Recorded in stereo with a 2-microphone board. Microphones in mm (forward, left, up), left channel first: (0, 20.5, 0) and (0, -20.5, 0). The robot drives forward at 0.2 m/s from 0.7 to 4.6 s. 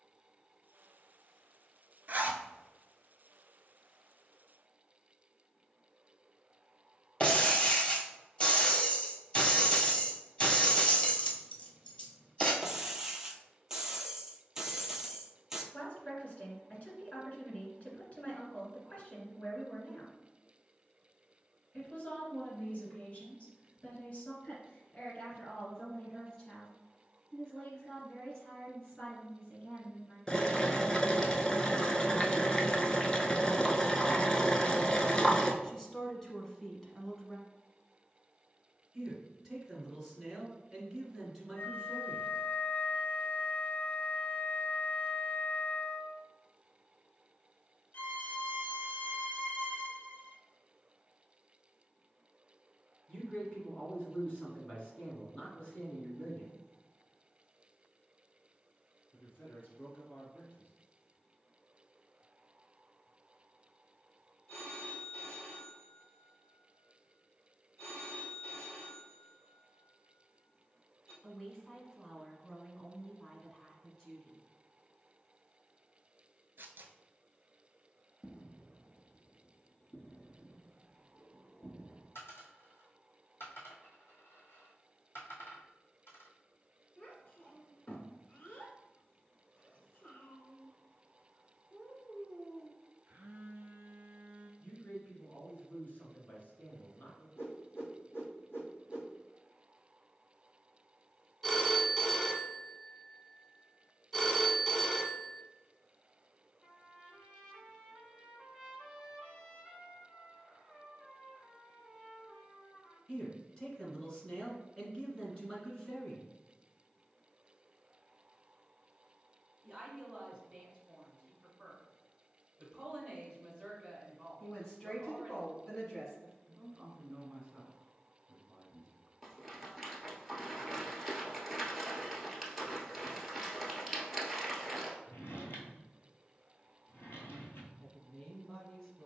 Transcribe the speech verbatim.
Whilst breakfasting, I took the opportunity to put to my uncle the question where we were now. It was on one of these occasions that I saw Eric, after all, was only an Earth child, and his legs got very tired in spite of the music and the moonlight. She started to her feet and looked round. Here, take them, little snail, and give them to my good fairy. You great people always lose something by scandal, notwithstanding your million. The Confederates broke up our bridges. A wayside flower growing only by the path of duty. You great people always lose something by scandal, notwithstanding. Here, take them, little snail, and give them to my good fairy. The idealized dance forms he preferred. The Polonaise, mazurka, and valse. He went straight to the bowl and addressed them. I don't often know myself, replied Mister I could name by the expression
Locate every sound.
2.1 s a zipper: 45° right (ahead or behind), 0.8 m; by 2.4 s 50° right (ahead or behind), 0.7 m
7.2 s breaking glass: 35° left (ahead or behind), 1.0 m
12.6 s breaking glass: 15° right (ahead or behind), 0.6 m
15.7 s a woman speaking: 35° left (ahead or behind), 1.7 m
21.7 s a woman speaking: 35° left (ahead or behind), 1.7 m
24.4 s a woman speaking: 25° left (ahead or behind), 2.0 m
30.3 s boiling: 20° left (ahead or behind), 0.6 m
35.6 s a woman speaking: 10° left (ahead or behind), 1.0 m
38.9 s a man speaking: centre (ahead or behind), 1.8 m
41.6 s a flute: 70° left (ahead or behind), 0.6 m
47.9 s a violin: 50° left (ahead or behind), 0.7 m
53.1 s a man speaking: 35° left (ahead or behind), 1.7 m
59.1 s a man speaking: 50° left (ahead or behind), 1.6 m
64.5 s a phone ringing: 55° left (ahead or behind), 1.9 m
71.2 s a woman speaking: 20° left (ahead or behind), 1.2 m
76.6 s tearing paper: 65° right (ahead or behind), 0.6 m
78.2 s footsteps: 5° left (ahead or behind), 0.9 m; by 82.0 s 75° left (ahead or behind), 2.5 m
82.2 s a dropped coin: 85° left, 1.5 m
87.0 s a child speaking: 45° left (ahead or behind), 1.4 m
93.1 s a phone buzzing: 50° right (ahead or behind), 0.6 m
94.6 s a man speaking: 50° left (ahead or behind), 1.7 m
97.4 s a whoosh: 85° left, 1.2 m
101.4 s a phone ringing: 15° left (ahead or behind), 0.7 m
106.6 s a trumpet: 15° left (ahead or behind), 1.1 m
113.1 s a man speaking: 25° left (ahead or behind), 1.5 m
119.6 s a woman speaking: 10° right (ahead or behind), 1.8 m
124.4 s a woman speaking: 20° left (ahead or behind), 1.4 m
126.5 s a man speaking: 20° right (ahead or behind), 1.5 m
129.2 s a rattle: 5° right (ahead or behind), 1.2 m
135.1 s a drawer: 75° left (ahead or behind), 1.0 m
137.8 s a woman speaking: 30° left (ahead or behind), 1.9 m